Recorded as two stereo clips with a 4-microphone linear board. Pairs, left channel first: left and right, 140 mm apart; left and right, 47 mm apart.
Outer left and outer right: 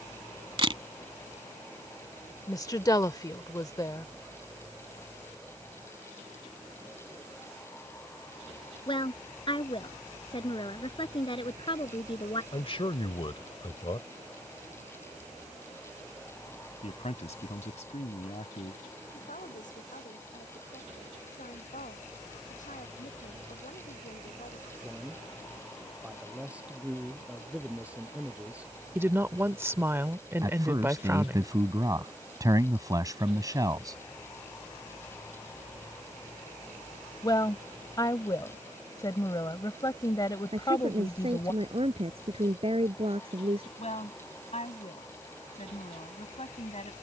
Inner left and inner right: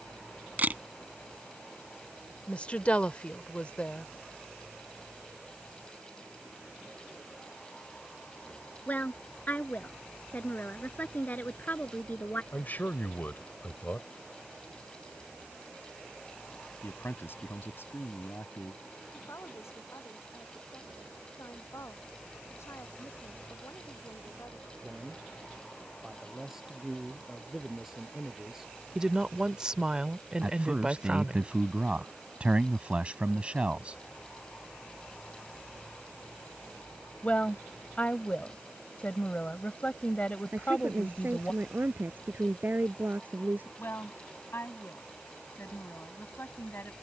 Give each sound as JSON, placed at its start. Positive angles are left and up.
{"t": 0.6, "sound": "a camera shutter", "side_deg": -40}
{"t": 2.5, "sound": "a woman speaking", "side_deg": 30}
{"t": 8.9, "sound": "a woman speaking", "side_deg": 40}
{"t": 12.5, "sound": "a man speaking", "side_deg": 45}
{"t": 16.8, "sound": "a man speaking", "side_deg": 60}
{"t": 19.1, "sound": "a woman speaking", "side_deg": 75}
{"t": 24.8, "sound": "a man speaking", "side_deg": -10}
{"t": 28.9, "sound": "a woman speaking", "side_deg": -20}
{"t": 30.4, "sound": "a man speaking", "side_deg": -30}
{"t": 37.2, "sound": "a woman speaking", "side_deg": 30}
{"t": 40.5, "sound": "a woman speaking", "side_deg": -45}
{"t": 43.8, "sound": "a woman speaking", "side_deg": 55}